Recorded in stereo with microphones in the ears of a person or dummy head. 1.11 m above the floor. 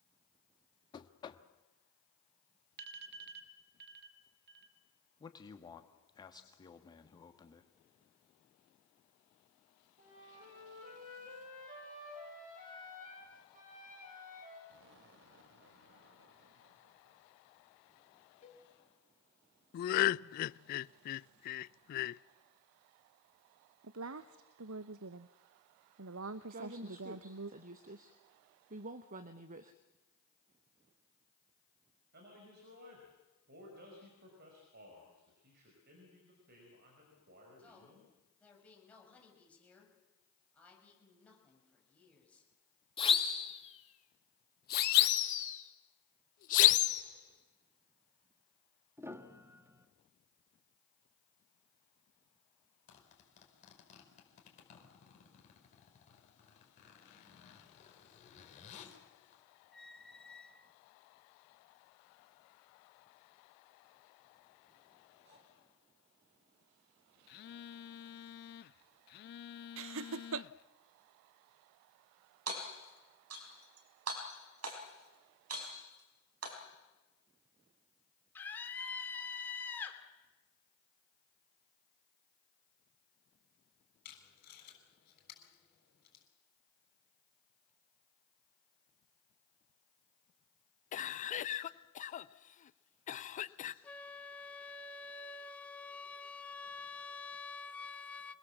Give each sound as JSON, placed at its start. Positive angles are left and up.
{"t": 0.9, "sound": "knocking", "side_deg": 25, "distance_m": 1.1}
{"t": 2.8, "sound": "an alarm", "side_deg": -55, "distance_m": 1.9}
{"t": 5.2, "sound": "a man speaking", "side_deg": 25, "distance_m": 2.0}
{"t": 10.0, "sound": "a flute", "side_deg": -45, "distance_m": 6.5}
{"t": 14.7, "sound": "an explosion", "side_deg": -55, "distance_m": 1.4}
{"t": 18.4, "sound": "a cowbell", "side_deg": 40, "distance_m": 1.8}
{"t": 19.7, "sound": "laughter", "side_deg": 45, "distance_m": 0.5}
{"t": 23.8, "sound": "a woman speaking", "side_deg": -65, "distance_m": 0.7}
{"t": 26.5, "sound": "a woman speaking", "side_deg": -40, "distance_m": 0.7}
{"t": 32.1, "sound": "a man speaking", "side_deg": -55, "distance_m": 5.0}
{"t": 37.6, "sound": "a woman speaking", "side_deg": 5, "distance_m": 7.5}
{"t": 43.0, "sound": "a siren", "side_deg": 30, "distance_m": 2.5}
{"t": 49.0, "sound": "a piano", "side_deg": -15, "distance_m": 1.2}
{"t": 52.9, "sound": "a zipper", "side_deg": 40, "distance_m": 5.0}
{"t": 59.7, "sound": "a squeak", "side_deg": 5, "distance_m": 0.6}
{"t": 65.2, "sound": "breathing", "side_deg": -55, "distance_m": 2.5}
{"t": 67.3, "sound": "a phone buzzing", "side_deg": 55, "distance_m": 0.6}
{"t": 69.8, "sound": "laughter", "side_deg": -70, "distance_m": 0.6}
{"t": 72.5, "sound": "hammering", "side_deg": -85, "distance_m": 4.5}
{"t": 78.3, "sound": "a scream", "side_deg": 10, "distance_m": 3.0}
{"t": 84.0, "sound": "tape being pulled", "side_deg": 50, "distance_m": 7.0}
{"t": 90.9, "sound": "a cough", "side_deg": 45, "distance_m": 0.9}
{"t": 93.8, "sound": "a flute", "side_deg": 10, "distance_m": 0.6}